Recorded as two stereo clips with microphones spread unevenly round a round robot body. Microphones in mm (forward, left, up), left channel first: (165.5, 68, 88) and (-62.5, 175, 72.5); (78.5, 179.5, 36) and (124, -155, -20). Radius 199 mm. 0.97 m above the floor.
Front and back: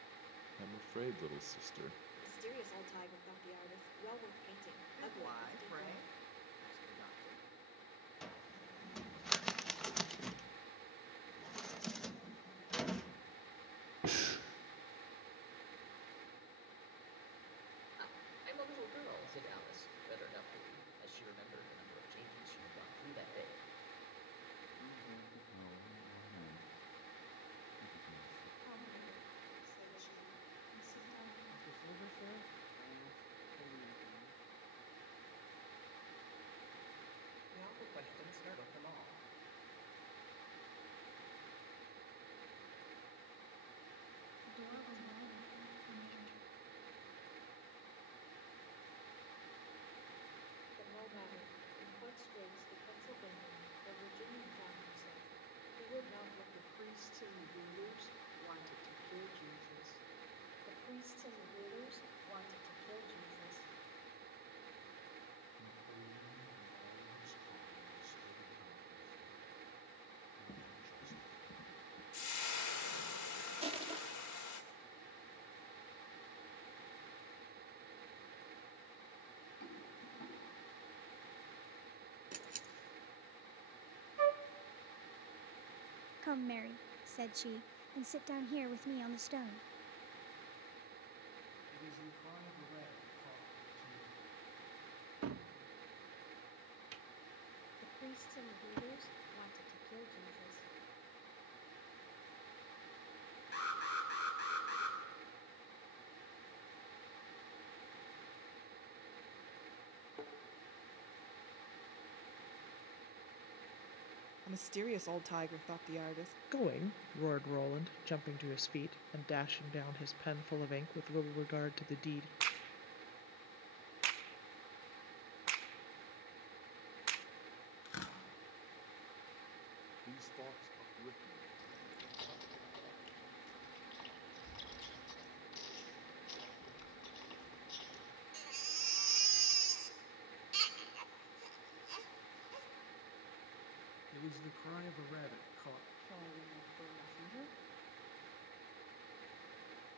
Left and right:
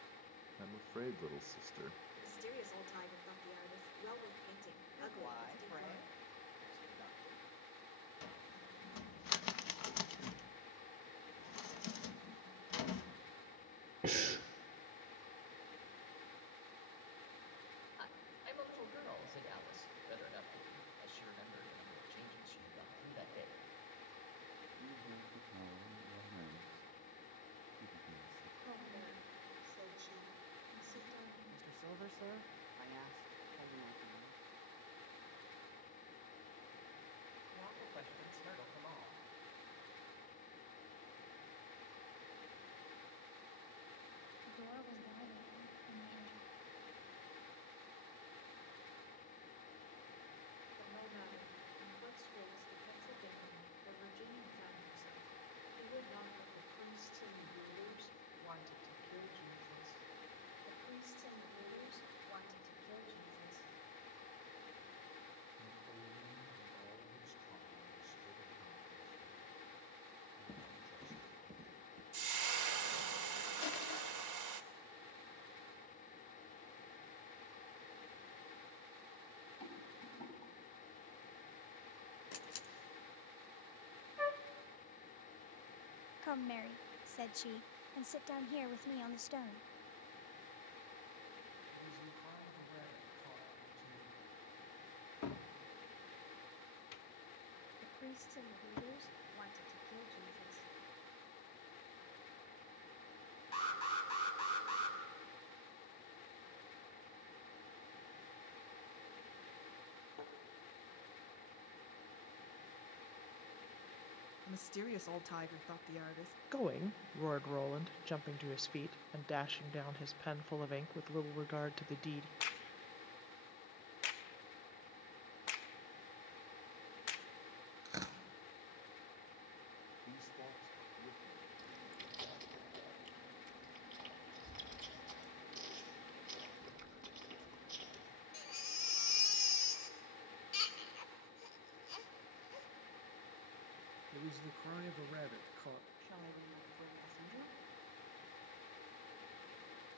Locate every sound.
0.6 s a man speaking: 155° right, 0.7 m
2.2 s a woman speaking: 40° left, 3 m
5.0 s a man speaking: 140° left, 2.0 m
8.2 s a cupboard door: 65° left, 1.1 m
14.0 s breathing: 155° right, 0.8 m
18.0 s a man speaking: 105° left, 4 m
24.8 s a man speaking: 35° right, 1.5 m
28.6 s a woman speaking: 20° right, 3.5 m
31.5 s a man speaking: 85° right, 0.8 m
37.5 s a man speaking: 100° left, 4.5 m
44.5 s a woman speaking: 135° left, 5 m
50.8 s a woman speaking: 45° left, 4 m
56.5 s a woman speaking: 115° left, 3.5 m
60.7 s a woman speaking: 85° left, 5.5 m
65.6 s a man speaking: straight behind, 3.5 m
70.5 s footsteps: 30° left, 2 m; by 72.0 s 35° right, 1.6 m
72.1 s frying: 50° right, 3 m
73.6 s crushing: 85° left, 2 m
79.6 s a rattle: 25° left, 7.5 m
82.3 s a camera shutter: 95° left, 5.5 m
84.2 s a flute: 175° right, 0.7 m
86.2 s a woman speaking: 95° left, 0.6 m
91.7 s a man speaking: 95° left, 8 m
95.2 s a cupboard door: 125° left, 0.7 m
97.8 s a woman speaking: 35° left, 2 m
103.5 s an alarm: 25° left, 8 m
110.2 s a thud: 70° left, 6.5 m
114.5 s a woman speaking: 125° left, 0.6 m
116.5 s a woman speaking: 5° right, 0.5 m
122.4 s a crack: 130° left, 0.7 m
127.8 s tearing paper: straight ahead, 2.5 m
130.1 s a man speaking: 65° left, 1.4 m
131.6 s chewing: 15° right, 9 m
138.3 s a baby crying: 135° left, 3.5 m
144.1 s a man speaking: 50° right, 0.9 m
146.0 s a woman speaking: 115° right, 2 m